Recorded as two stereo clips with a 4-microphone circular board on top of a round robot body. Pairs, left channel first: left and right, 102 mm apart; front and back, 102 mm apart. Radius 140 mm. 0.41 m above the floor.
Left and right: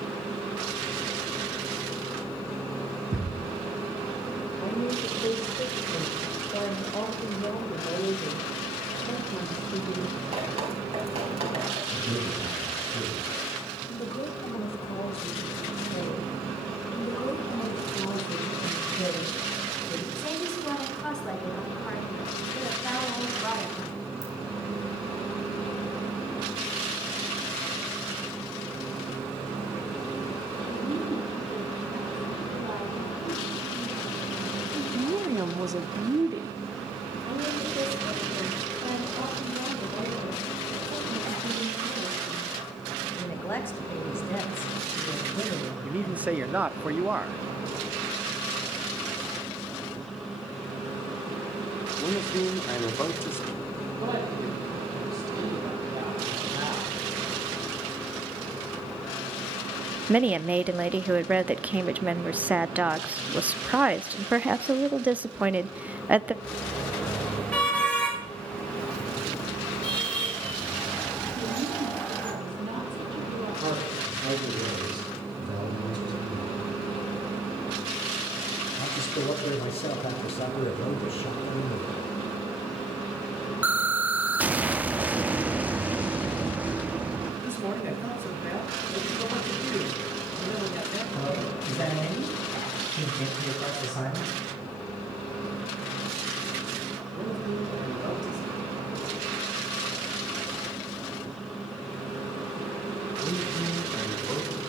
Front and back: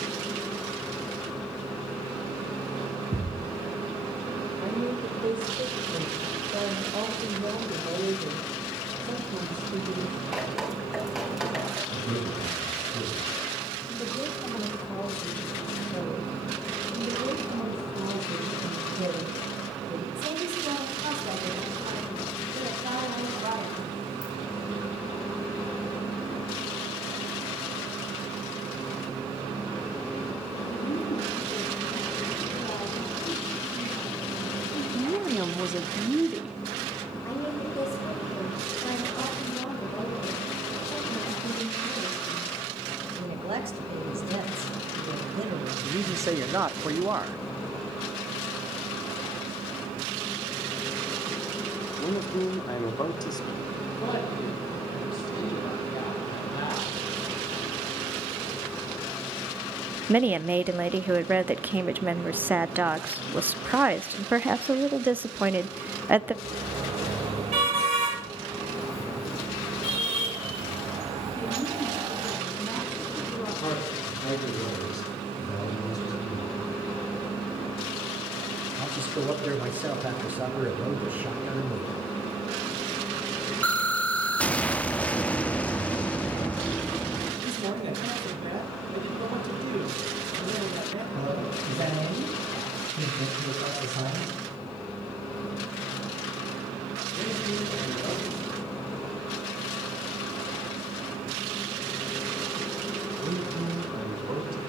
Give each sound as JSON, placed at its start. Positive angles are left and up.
{"t": 3.1, "sound": "a thud", "azimuth_deg": -130, "distance_m": 4.0}
{"t": 4.6, "sound": "a woman speaking", "azimuth_deg": 140, "distance_m": 2.5}
{"t": 10.3, "sound": "dripping", "azimuth_deg": -95, "distance_m": 5.0}
{"t": 11.9, "sound": "a man speaking", "azimuth_deg": -135, "distance_m": 6.0}
{"t": 13.9, "sound": "a woman speaking", "azimuth_deg": 75, "distance_m": 4.0}
{"t": 16.9, "sound": "a woman speaking", "azimuth_deg": 155, "distance_m": 5.5}
{"t": 20.1, "sound": "a woman speaking", "azimuth_deg": 170, "distance_m": 6.5}
{"t": 24.2, "sound": "a ringtone", "azimuth_deg": -35, "distance_m": 9.0}
{"t": 30.6, "sound": "a woman speaking", "azimuth_deg": -30, "distance_m": 6.5}
{"t": 34.9, "sound": "a woman speaking", "azimuth_deg": -105, "distance_m": 1.2}
{"t": 37.2, "sound": "a woman speaking", "azimuth_deg": -60, "distance_m": 10.0}
{"t": 43.0, "sound": "a woman speaking", "azimuth_deg": 160, "distance_m": 4.0}
{"t": 45.8, "sound": "a man speaking", "azimuth_deg": -155, "distance_m": 0.8}
{"t": 52.0, "sound": "a man speaking", "azimuth_deg": 30, "distance_m": 1.6}
{"t": 54.0, "sound": "a woman speaking", "azimuth_deg": -45, "distance_m": 4.5}
{"t": 60.1, "sound": "a woman speaking", "azimuth_deg": -140, "distance_m": 0.8}
{"t": 66.4, "sound": "a car horn", "azimuth_deg": 165, "distance_m": 6.0}
{"t": 71.3, "sound": "a woman speaking", "azimuth_deg": -70, "distance_m": 7.5}
{"t": 73.6, "sound": "a man speaking", "azimuth_deg": -50, "distance_m": 9.0}
{"t": 78.8, "sound": "a man speaking", "azimuth_deg": 110, "distance_m": 4.0}
{"t": 83.6, "sound": "an explosion", "azimuth_deg": -50, "distance_m": 1.2}
{"t": 87.4, "sound": "a man speaking", "azimuth_deg": -155, "distance_m": 7.5}
{"t": 91.2, "sound": "a man speaking", "azimuth_deg": 175, "distance_m": 5.5}
{"t": 97.1, "sound": "a man speaking", "azimuth_deg": -45, "distance_m": 10.0}
{"t": 103.2, "sound": "a man speaking", "azimuth_deg": 155, "distance_m": 6.5}